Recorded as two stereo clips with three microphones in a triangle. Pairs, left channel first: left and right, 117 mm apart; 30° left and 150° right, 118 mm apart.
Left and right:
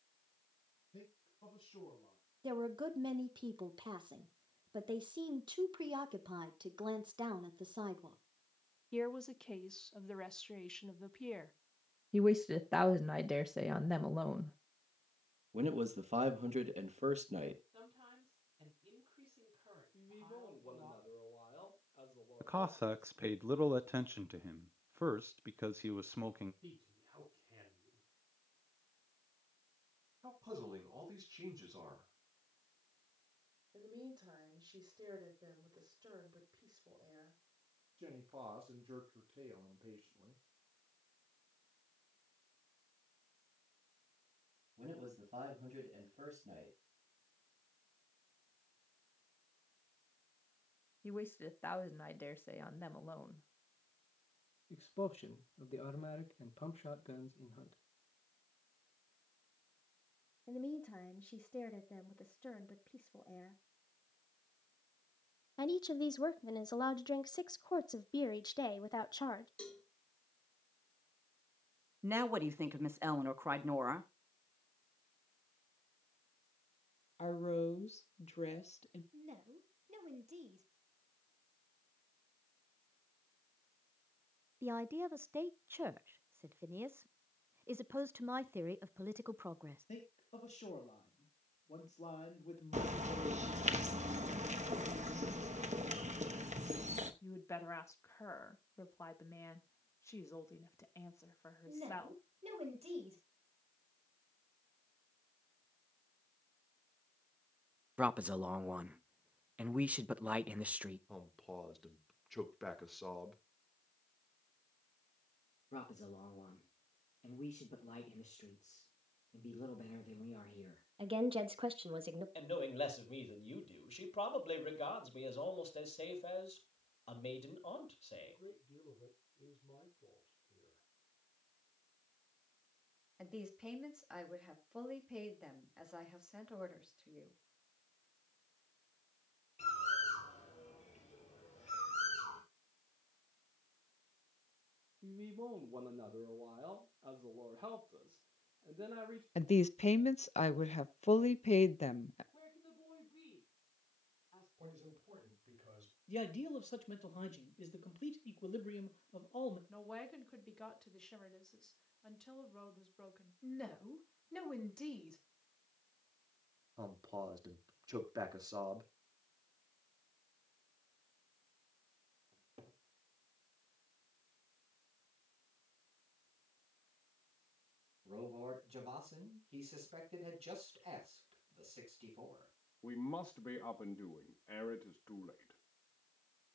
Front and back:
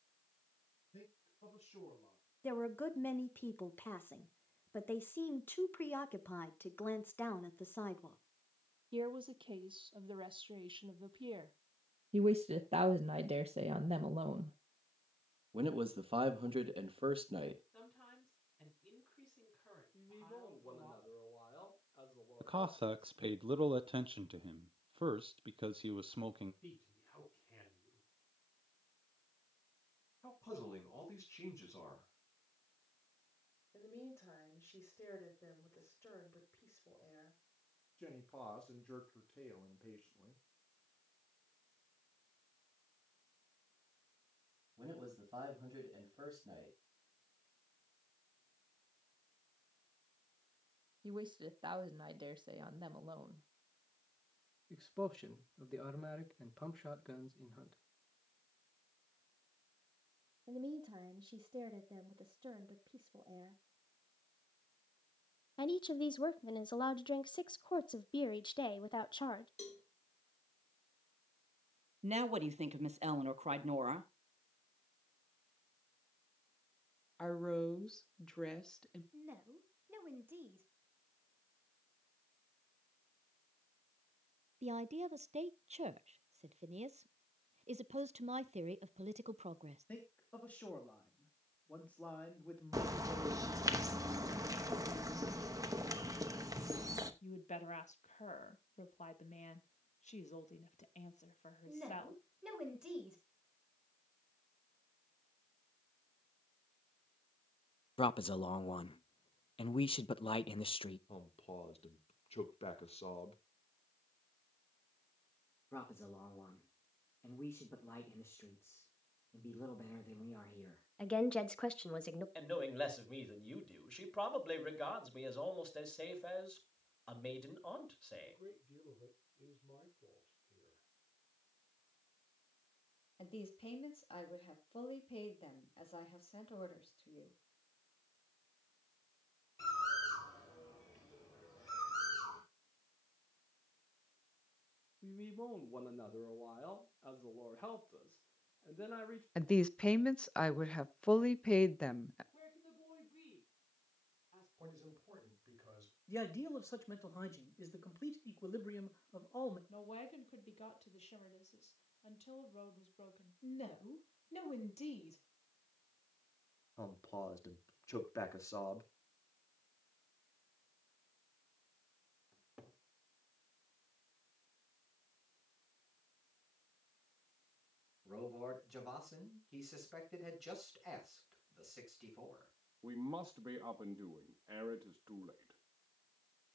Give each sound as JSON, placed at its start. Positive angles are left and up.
{"t": 0.9, "sound": "a man speaking", "azimuth_deg": 60, "distance_m": 8.5}
{"t": 2.4, "sound": "a woman speaking", "azimuth_deg": -40, "distance_m": 1.3}
{"t": 8.9, "sound": "a woman speaking", "azimuth_deg": 175, "distance_m": 0.9}
{"t": 12.1, "sound": "a woman speaking", "azimuth_deg": -175, "distance_m": 0.7}
{"t": 15.5, "sound": "a man speaking", "azimuth_deg": -110, "distance_m": 1.3}
{"t": 17.7, "sound": "a woman speaking", "azimuth_deg": -50, "distance_m": 7.0}
{"t": 19.9, "sound": "a man speaking", "azimuth_deg": 75, "distance_m": 4.0}
{"t": 22.4, "sound": "a man speaking", "azimuth_deg": -155, "distance_m": 0.6}
{"t": 26.6, "sound": "a man speaking", "azimuth_deg": -45, "distance_m": 6.0}
{"t": 30.2, "sound": "a man speaking", "azimuth_deg": -35, "distance_m": 6.5}
{"t": 33.7, "sound": "a woman speaking", "azimuth_deg": -40, "distance_m": 7.5}
{"t": 38.0, "sound": "a man speaking", "azimuth_deg": -50, "distance_m": 2.0}
{"t": 44.8, "sound": "a man speaking", "azimuth_deg": -95, "distance_m": 6.5}
{"t": 51.0, "sound": "a woman speaking", "azimuth_deg": 165, "distance_m": 1.0}
{"t": 54.7, "sound": "a man speaking", "azimuth_deg": 115, "distance_m": 1.2}
{"t": 60.5, "sound": "a woman speaking", "azimuth_deg": 160, "distance_m": 1.0}
{"t": 65.6, "sound": "a woman speaking", "azimuth_deg": 55, "distance_m": 0.7}
{"t": 69.6, "sound": "a cowbell", "azimuth_deg": 10, "distance_m": 1.7}
{"t": 72.0, "sound": "a woman speaking", "azimuth_deg": -160, "distance_m": 1.0}
{"t": 77.2, "sound": "a woman speaking", "azimuth_deg": 115, "distance_m": 1.5}
{"t": 79.1, "sound": "a woman speaking", "azimuth_deg": -75, "distance_m": 1.8}
{"t": 84.6, "sound": "a woman speaking", "azimuth_deg": -160, "distance_m": 0.5}
{"t": 89.9, "sound": "a man speaking", "azimuth_deg": 110, "distance_m": 2.0}
{"t": 92.7, "sound": "a bird", "azimuth_deg": -90, "distance_m": 1.0}
{"t": 97.2, "sound": "a woman speaking", "azimuth_deg": 25, "distance_m": 1.5}
{"t": 101.7, "sound": "a woman speaking", "azimuth_deg": -65, "distance_m": 6.5}
{"t": 108.0, "sound": "a man speaking", "azimuth_deg": -10, "distance_m": 0.6}
{"t": 111.1, "sound": "a man speaking", "azimuth_deg": 0, "distance_m": 1.6}
{"t": 115.7, "sound": "a man speaking", "azimuth_deg": 100, "distance_m": 1.8}
{"t": 121.0, "sound": "a woman speaking", "azimuth_deg": -50, "distance_m": 1.1}
{"t": 122.3, "sound": "a man speaking", "azimuth_deg": 115, "distance_m": 2.5}
{"t": 128.2, "sound": "a man speaking", "azimuth_deg": 50, "distance_m": 8.5}
{"t": 133.2, "sound": "a woman speaking", "azimuth_deg": -5, "distance_m": 2.5}
{"t": 139.6, "sound": "a bird", "azimuth_deg": 90, "distance_m": 6.0}
{"t": 145.0, "sound": "a man speaking", "azimuth_deg": -45, "distance_m": 1.4}
{"t": 149.3, "sound": "a woman speaking", "azimuth_deg": 110, "distance_m": 0.6}
{"t": 152.3, "sound": "a woman speaking", "azimuth_deg": 50, "distance_m": 7.5}
{"t": 154.6, "sound": "a man speaking", "azimuth_deg": -90, "distance_m": 5.5}
{"t": 156.1, "sound": "a man speaking", "azimuth_deg": 95, "distance_m": 2.5}
{"t": 159.7, "sound": "a woman speaking", "azimuth_deg": 5, "distance_m": 2.5}
{"t": 163.4, "sound": "a woman speaking", "azimuth_deg": 5, "distance_m": 3.0}
{"t": 166.8, "sound": "a man speaking", "azimuth_deg": -35, "distance_m": 1.9}
{"t": 172.3, "sound": "a cupboard door", "azimuth_deg": -65, "distance_m": 2.0}
{"t": 178.1, "sound": "a man speaking", "azimuth_deg": -60, "distance_m": 7.0}
{"t": 182.8, "sound": "a man speaking", "azimuth_deg": 150, "distance_m": 1.0}